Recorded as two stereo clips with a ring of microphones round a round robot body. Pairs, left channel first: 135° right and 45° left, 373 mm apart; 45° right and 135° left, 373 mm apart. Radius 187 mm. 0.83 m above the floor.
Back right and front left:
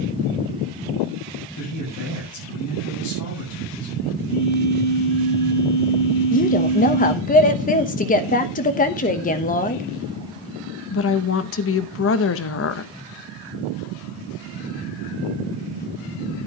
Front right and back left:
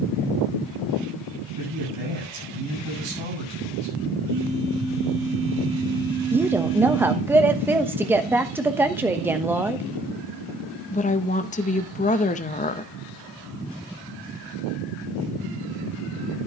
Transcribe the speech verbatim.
Could he advance if we enter the solitudes? You don't know how good it feels to get back to the country again, Lloyd. But I want to be a brother to her.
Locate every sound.
1.6 s a man speaking: straight behind, 6.5 m
4.2 s a phone buzzing: straight behind, 9 m
6.3 s a woman speaking: 150° right, 0.9 m
10.9 s a woman speaking: 105° right, 0.7 m